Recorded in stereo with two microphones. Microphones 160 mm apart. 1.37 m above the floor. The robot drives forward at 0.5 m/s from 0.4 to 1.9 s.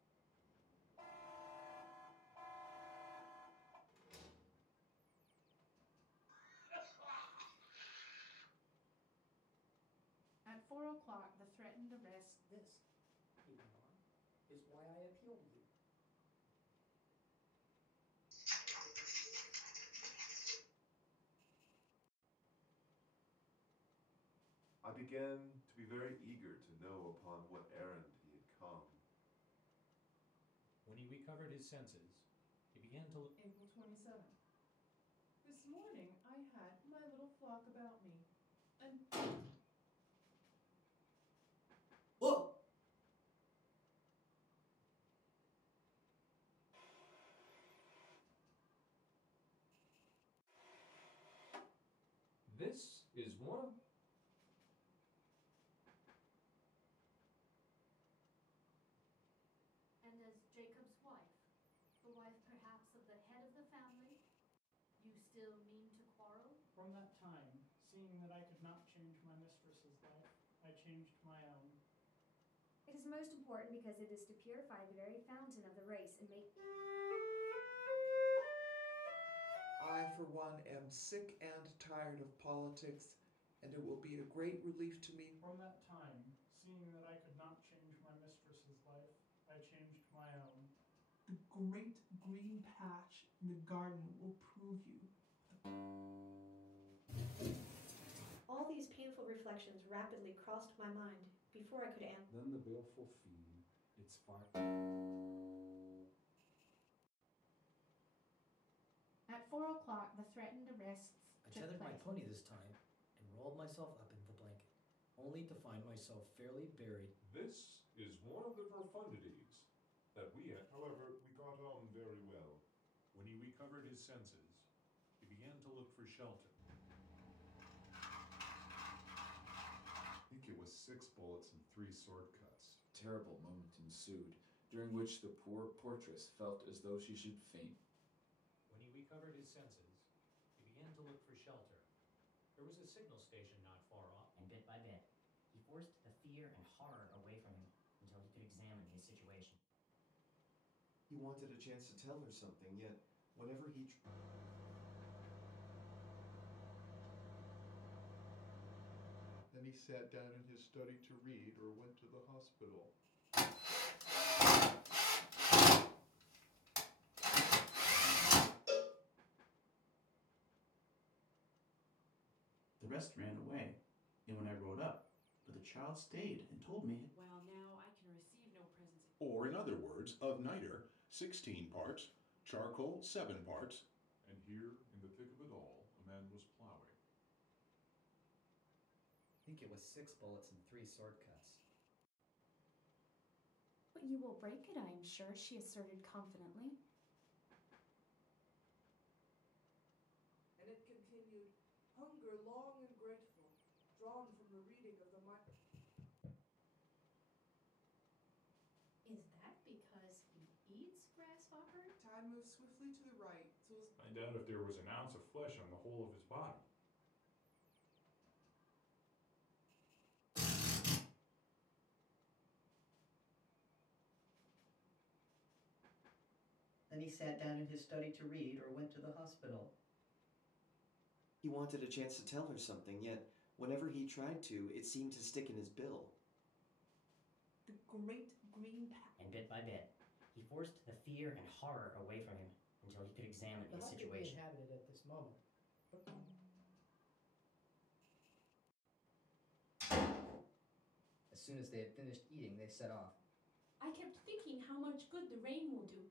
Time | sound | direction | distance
1.0 | a buzzer | 25° right (ahead or behind) | 1.4 m
3.9 | a rattle | centre (ahead or behind) | 1.1 m
6.3 | a cough | 80° right | 0.9 m
10.4 | a woman speaking | 10° right (ahead or behind) | 0.8 m
12.5 | a man speaking | 15° left (ahead or behind) | 1.4 m
18.3 | scissors | 40° right (ahead or behind) | 1.3 m
24.8 | a man speaking | 5° left (ahead or behind) | 1.0 m
30.9 | a man speaking | 65° left (ahead or behind) | 0.7 m
33.4 | a woman speaking | 50° left (ahead or behind) | 0.9 m
39.1 | a gunshot | 25° right (ahead or behind) | 1.6 m
42.2 | a shout | 30° right (ahead or behind) | 1.0 m
46.7 | a drawer | 25° right (ahead or behind) | 1.3 m
52.5 | a man speaking | 40° left (ahead or behind) | 0.7 m
60.0 | a woman speaking | 15° right (ahead or behind) | 1.5 m
66.8 | a man speaking | 30° right (ahead or behind) | 1.1 m
72.9 | a woman speaking | 15° left (ahead or behind) | 0.9 m
76.6 | a flute | 65° left (ahead or behind) | 0.8 m
79.8 | a woman speaking | 75° right (ahead or behind) | 0.6 m
85.4 | a man speaking | 20° right (ahead or behind) | 1.5 m
91.3 | a woman speaking | 25° right (ahead or behind) | 1.6 m
95.6 | a guitar | 35° left (ahead or behind) | 1.2 m
97.1 | running footsteps | 30° right (ahead or behind) | 1.7 m
98.5 | a woman speaking | 40° right (ahead or behind) | 0.9 m
102.3 | a man speaking | 25° left (ahead or behind) | 0.8 m
104.5 | a guitar | 20° right (ahead or behind) | 1.0 m
109.3 | a woman speaking | centre (ahead or behind) | 0.8 m
111.4 | a man speaking | centre (ahead or behind) | 0.8 m
117.2 | a man speaking | 25° left (ahead or behind) | 1.2 m
120.7 | a man speaking | 55° right (ahead or behind) | 1.0 m
123.1 | a man speaking | 15° right (ahead or behind) | 0.8 m
126.6 | a rattle | 30° left (ahead or behind) | 1.5 m
130.3 | a man speaking | 20° right (ahead or behind) | 1.0 m
132.9 | a man speaking | 25° right (ahead or behind) | 0.8 m
138.7 | a man speaking | 20° left (ahead or behind) | 1.2 m
144.3 | a man speaking | 25° right (ahead or behind) | 1.4 m
151.1 | a man speaking | 60° right (ahead or behind) | 0.9 m
154.0 | a microwave | 20° right (ahead or behind) | 0.9 m
159.5 | a man speaking | 50° left (ahead or behind) | 0.6 m
163.3 | a drill | 20° right (ahead or behind) | 1.6 m
168.7 | a cowbell | 20° right (ahead or behind) | 0.8 m
172.8 | a man speaking | 45° left (ahead or behind) | 1.1 m
177.2 | a woman speaking | 10° right (ahead or behind) | 1.2 m
179.2 | a man speaking | 45° left (ahead or behind) | 0.5 m
184.2 | a man speaking | 20° left (ahead or behind) | 0.9 m
189.5 | a man speaking | 75° right (ahead or behind) | 0.8 m
193.9 | a woman speaking | 20° left (ahead or behind) | 0.5 m
200.6 | a woman speaking | 50° left (ahead or behind) | 0.7 m
205.5 | knocking | 85° left | 0.7 m
209.1 | a woman speaking | 50° right (ahead or behind) | 1.0 m
212.0 | a woman speaking | 15° left (ahead or behind) | 0.9 m
214.0 | a man speaking | 40° left (ahead or behind) | 0.8 m
220.3 | a drill | 25° right (ahead or behind) | 1.3 m
226.9 | a man speaking | 15° left (ahead or behind) | 1.4 m
231.4 | a man speaking | 45° left (ahead or behind) | 0.6 m
237.7 | a woman speaking | 45° right (ahead or behind) | 0.7 m
239.2 | a man speaking | 40° left (ahead or behind) | 0.6 m
243.7 | a man speaking | 55° left (ahead or behind) | 0.7 m
246.1 | a snare drum | 15° left (ahead or behind) | 0.7 m
249.8 | a door slam | 15° right (ahead or behind) | 1.4 m
251.3 | a man speaking | 5° right (ahead or behind) | 1.2 m
253.8 | a woman speaking | 30° right (ahead or behind) | 1.3 m